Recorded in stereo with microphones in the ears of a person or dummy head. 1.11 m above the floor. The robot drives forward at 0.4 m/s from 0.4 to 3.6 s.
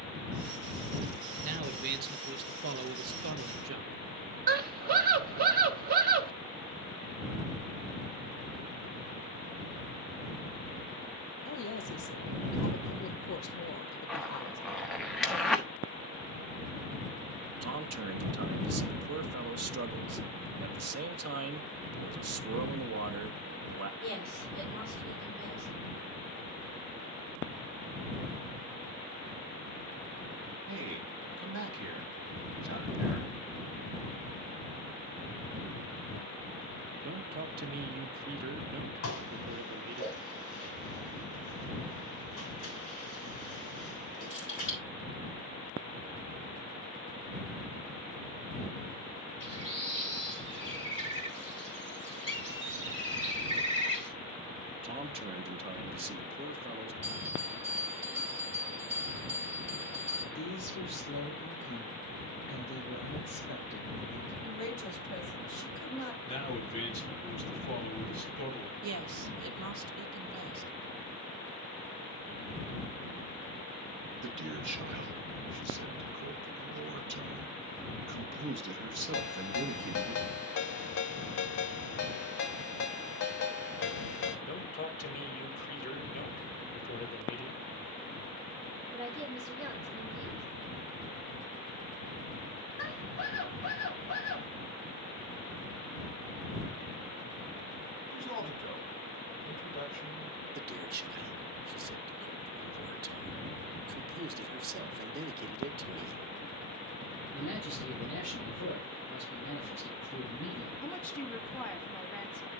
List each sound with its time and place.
1.4 s a man speaking: 45° right (ahead or behind), 1.0 m; by 4.0 s 75° right (ahead or behind), 0.7 m
4.5 s a scream: 50° right (ahead or behind), 0.9 m
11.4 s a woman speaking: 55° left (ahead or behind), 0.7 m
14.1 s a zipper: 5° right (ahead or behind), 0.7 m
17.6 s a man speaking: 80° right, 0.8 m
24.0 s a woman speaking: 25° left (ahead or behind), 4 m
30.7 s a man speaking: 70° right (ahead or behind), 1.8 m
37.0 s a man speaking: 55° right (ahead or behind), 0.6 m
39.0 s dishes clattering: 40° left (ahead or behind), 2.5 m
44.3 s keys jangling: 10° right (ahead or behind), 2 m
49.4 s a bird: 30° right (ahead or behind), 3 m
54.8 s a man speaking: 35° right (ahead or behind), 0.5 m
57.0 s a bell: 45° right (ahead or behind), 1.8 m
60.4 s a woman speaking: 50° left (ahead or behind), 2.5 m
64.4 s a woman speaking: 30° left (ahead or behind), 3.5 m
66.2 s a man speaking: 35° left (ahead or behind), 3.5 m
68.8 s a woman speaking: 80° right, 0.9 m
74.2 s a man speaking: 60° right (ahead or behind), 0.9 m
79.1 s a ringtone: 55° left (ahead or behind), 0.8 m
84.5 s a man speaking: 40° left (ahead or behind), 1.5 m
88.9 s a woman speaking: centre (ahead or behind), 1.8 m
92.8 s a scream: 45° left (ahead or behind), 7 m
98.1 s a man speaking: 35° left (ahead or behind), 4 m
100.5 s a man speaking: 55° right (ahead or behind), 0.9 m
107.3 s a man speaking: 45° left (ahead or behind), 5 m
110.8 s a woman speaking: 5° left (ahead or behind), 1.1 m